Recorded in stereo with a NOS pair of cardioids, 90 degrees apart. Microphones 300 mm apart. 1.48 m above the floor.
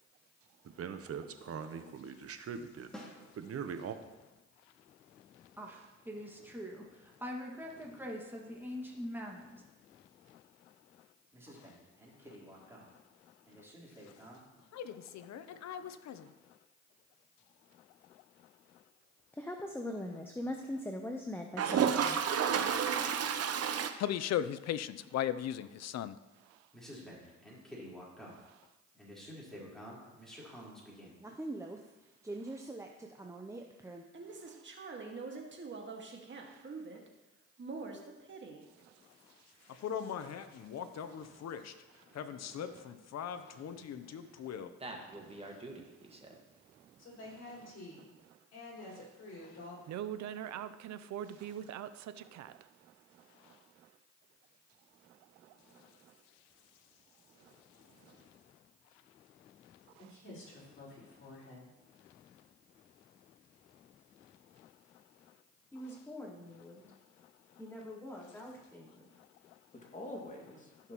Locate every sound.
0.7 s a man speaking: 50° right, 0.9 m
2.9 s a snare drum: 5° left, 2.5 m
5.6 s a woman speaking: 5° right, 1.9 m
11.3 s a man speaking: 10° right, 4 m
14.7 s a woman speaking: 65° left, 0.7 m
19.3 s a woman speaking: 10° left, 0.7 m
21.6 s a toilet flushing: 55° right, 0.8 m
24.0 s a man speaking: 60° left, 0.5 m
26.7 s a man speaking: straight ahead, 4 m
31.2 s a woman speaking: 10° right, 0.7 m
34.1 s a woman speaking: 40° right, 1.9 m
39.7 s a man speaking: 60° left, 0.8 m
44.8 s a man speaking: 20° right, 1.7 m
47.0 s a woman speaking: 55° left, 5 m
49.9 s a woman speaking: 65° right, 0.6 m
60.0 s a woman speaking: 45° left, 4.5 m
65.7 s a woman speaking: 10° left, 4 m
69.7 s a man speaking: 25° left, 2.5 m